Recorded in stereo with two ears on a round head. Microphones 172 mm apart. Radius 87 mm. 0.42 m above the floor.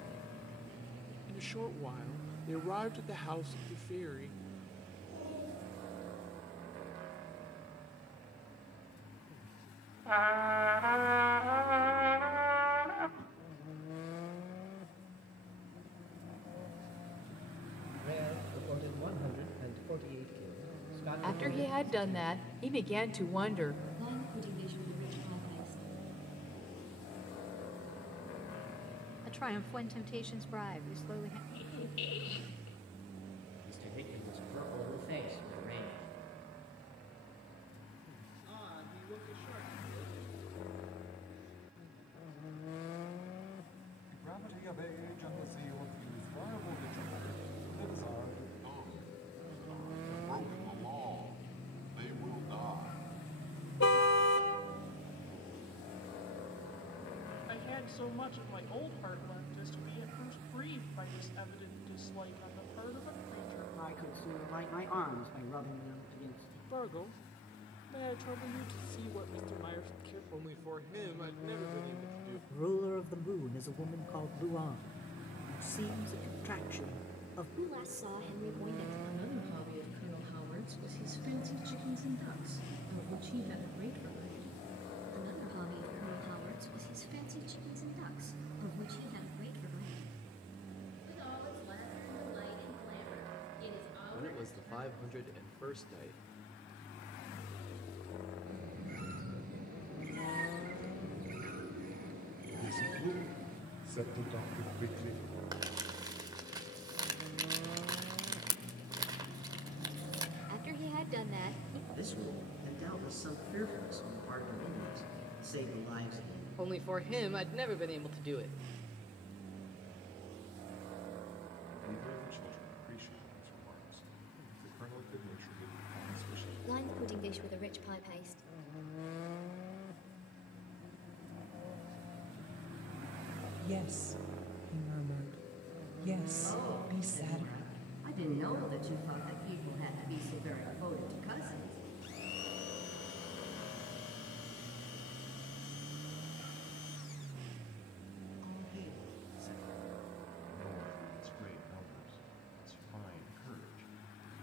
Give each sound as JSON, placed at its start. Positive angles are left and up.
{"t": 1.3, "sound": "a woman speaking", "side_deg": 0, "distance_m": 0.7}
{"t": 4.9, "sound": "a child speaking", "side_deg": -85, "distance_m": 9.5}
{"t": 10.1, "sound": "a trumpet", "side_deg": -10, "distance_m": 1.3}
{"t": 13.2, "sound": "a whoosh", "side_deg": -40, "distance_m": 5.5}
{"t": 18.0, "sound": "a man speaking", "side_deg": -45, "distance_m": 1.7}
{"t": 21.2, "sound": "a woman speaking", "side_deg": 0, "distance_m": 1.1}
{"t": 24.0, "sound": "a woman speaking", "side_deg": -30, "distance_m": 5.5}
{"t": 29.2, "sound": "a woman speaking", "side_deg": 5, "distance_m": 0.8}
{"t": 31.5, "sound": "a squeak", "side_deg": 70, "distance_m": 1.4}
{"t": 33.7, "sound": "a man speaking", "side_deg": -65, "distance_m": 7.0}
{"t": 38.5, "sound": "a man speaking", "side_deg": -10, "distance_m": 6.5}
{"t": 44.1, "sound": "a man speaking", "side_deg": 10, "distance_m": 2.5}
{"t": 48.6, "sound": "a man speaking", "side_deg": -25, "distance_m": 3.0}
{"t": 53.8, "sound": "a car horn", "side_deg": 60, "distance_m": 4.0}
{"t": 57.5, "sound": "a woman speaking", "side_deg": 25, "distance_m": 2.0}
{"t": 63.8, "sound": "a man speaking", "side_deg": 10, "distance_m": 3.5}
{"t": 66.7, "sound": "a man speaking", "side_deg": 25, "distance_m": 0.8}
{"t": 70.3, "sound": "a man speaking", "side_deg": -15, "distance_m": 1.0}
{"t": 72.5, "sound": "a man speaking", "side_deg": 10, "distance_m": 0.8}
{"t": 77.6, "sound": "a woman speaking", "side_deg": -35, "distance_m": 1.5}
{"t": 79.0, "sound": "a woman speaking", "side_deg": -55, "distance_m": 5.0}
{"t": 85.1, "sound": "a woman speaking", "side_deg": -55, "distance_m": 3.5}
{"t": 91.0, "sound": "a woman speaking", "side_deg": -80, "distance_m": 8.0}
{"t": 94.1, "sound": "a man speaking", "side_deg": 5, "distance_m": 1.0}
{"t": 98.5, "sound": "a squeak", "side_deg": -50, "distance_m": 2.5}
{"t": 102.6, "sound": "a man speaking", "side_deg": -25, "distance_m": 7.5}
{"t": 105.5, "sound": "crumpling", "side_deg": -20, "distance_m": 1.4}
{"t": 110.5, "sound": "a woman speaking", "side_deg": -45, "distance_m": 1.0}
{"t": 111.9, "sound": "a man speaking", "side_deg": -70, "distance_m": 6.0}
{"t": 116.6, "sound": "a man speaking", "side_deg": -5, "distance_m": 1.1}
{"t": 121.8, "sound": "a man speaking", "side_deg": -10, "distance_m": 3.5}
{"t": 126.7, "sound": "a woman speaking", "side_deg": 50, "distance_m": 2.0}
{"t": 133.6, "sound": "a woman speaking", "side_deg": -40, "distance_m": 1.9}
{"t": 136.4, "sound": "a woman speaking", "side_deg": -60, "distance_m": 4.0}
{"t": 142.0, "sound": "a blender", "side_deg": 70, "distance_m": 1.7}
{"t": 148.4, "sound": "a man speaking", "side_deg": -60, "distance_m": 3.0}
{"t": 150.5, "sound": "a man speaking", "side_deg": 5, "distance_m": 2.0}